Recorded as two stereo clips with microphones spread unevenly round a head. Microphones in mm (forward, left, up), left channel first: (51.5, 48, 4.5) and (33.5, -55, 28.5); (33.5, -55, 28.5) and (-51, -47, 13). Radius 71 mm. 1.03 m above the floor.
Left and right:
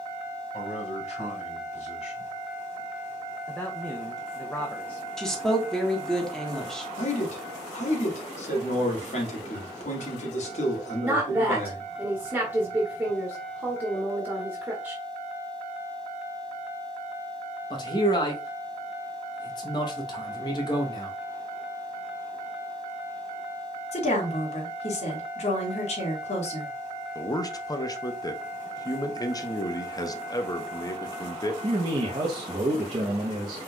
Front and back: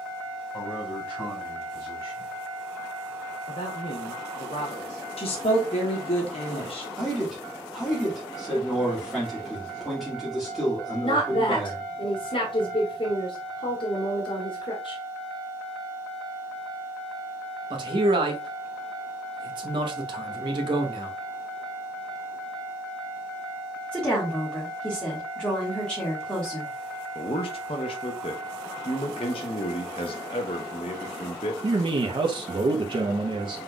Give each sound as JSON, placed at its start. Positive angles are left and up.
{"t": 0.5, "sound": "a man speaking", "azimuth_deg": 65, "distance_m": 3.5}
{"t": 3.5, "sound": "a man speaking", "azimuth_deg": 10, "distance_m": 0.8}
{"t": 5.2, "sound": "a woman speaking", "azimuth_deg": 0, "distance_m": 1.5}
{"t": 7.0, "sound": "a man speaking", "azimuth_deg": 85, "distance_m": 1.9}
{"t": 11.0, "sound": "a woman speaking", "azimuth_deg": -20, "distance_m": 1.4}
{"t": 17.7, "sound": "a man speaking", "azimuth_deg": 135, "distance_m": 0.9}
{"t": 23.9, "sound": "a woman speaking", "azimuth_deg": 80, "distance_m": 1.8}
{"t": 27.1, "sound": "a man speaking", "azimuth_deg": 30, "distance_m": 0.9}
{"t": 31.6, "sound": "a man speaking", "azimuth_deg": -165, "distance_m": 0.8}